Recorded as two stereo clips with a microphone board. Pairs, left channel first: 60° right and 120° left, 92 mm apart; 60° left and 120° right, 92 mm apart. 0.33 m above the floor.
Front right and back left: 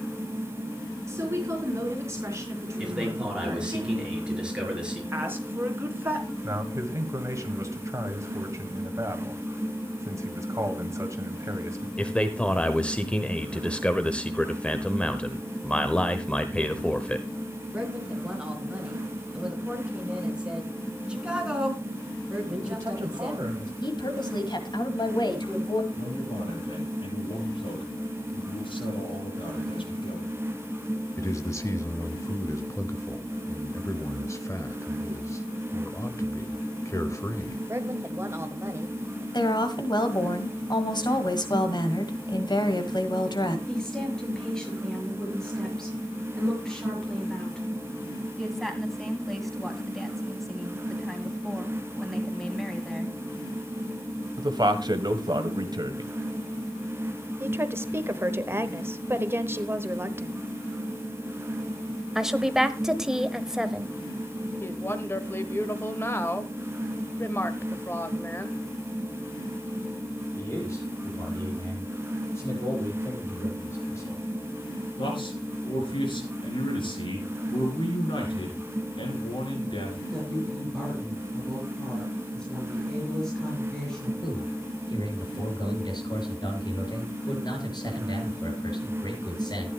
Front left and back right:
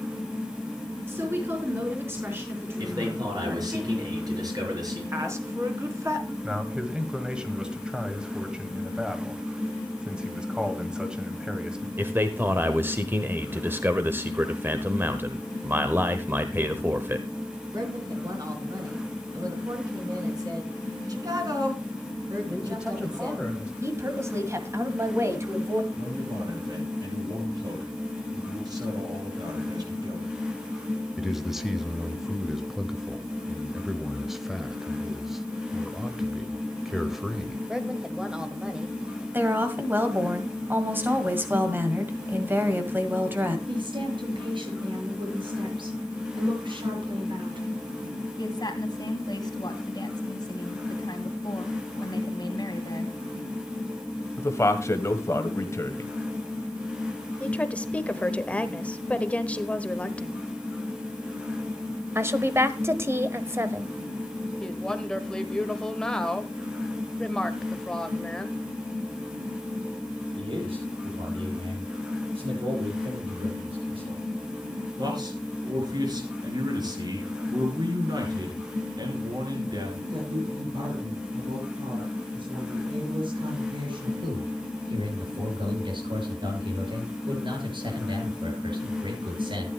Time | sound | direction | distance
1.1 | a woman speaking | 175° left | 5 m
2.8 | a man speaking | 160° right | 5 m
5.1 | a woman speaking | 175° right | 3 m
6.4 | a man speaking | 165° left | 1.9 m
12.0 | a man speaking | 120° right | 0.9 m
17.7 | a woman speaking | 160° right | 3.5 m
22.5 | a man speaking | 160° left | 1.7 m
23.8 | a woman speaking | 70° right | 2.5 m
25.9 | a man speaking | 75° right | 7.5 m
31.2 | a man speaking | 35° right | 1.0 m
37.7 | a woman speaking | 165° left | 1.2 m
39.3 | a woman speaking | 60° right | 2.0 m
43.7 | a woman speaking | 145° right | 6 m
48.4 | a woman speaking | 30° left | 3 m
54.4 | a man speaking | 110° left | 1.4 m
57.4 | a woman speaking | 115° left | 1.0 m
62.1 | a woman speaking | 160° right | 1.0 m
64.6 | a woman speaking | 20° right | 1.1 m
70.4 | a man speaking | 120° right | 8 m
75.0 | a man speaking | 80° right | 4 m
80.1 | a woman speaking | 145° right | 5.5 m
84.2 | a man speaking | 100° right | 6.5 m